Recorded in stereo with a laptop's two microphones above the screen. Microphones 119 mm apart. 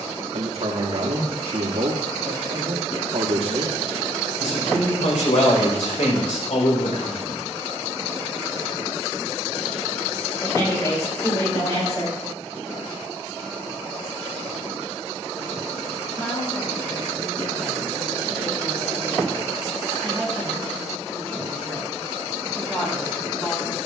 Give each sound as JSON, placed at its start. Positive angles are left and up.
{"t": 0.3, "sound": "a man speaking", "side_deg": -55, "distance_m": 1.9}
{"t": 4.4, "sound": "a man speaking", "side_deg": 80, "distance_m": 4.5}
{"t": 10.4, "sound": "a woman speaking", "side_deg": 25, "distance_m": 6.0}
{"t": 16.1, "sound": "a woman speaking", "side_deg": 10, "distance_m": 5.5}